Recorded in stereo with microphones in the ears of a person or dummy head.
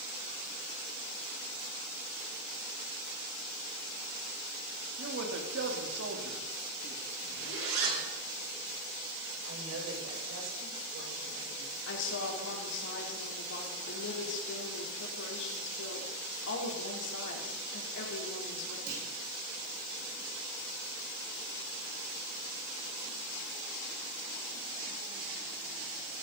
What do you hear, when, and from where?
5.0 s a man speaking: 75° right (ahead or behind), 3.5 m
7.2 s a zipper: 75° right (ahead or behind), 8 m
9.5 s a woman speaking: 85° right, 7.5 m
11.9 s a woman speaking: 70° left (ahead or behind), 4.5 m
18.9 s a clunk: 55° right (ahead or behind), 4.5 m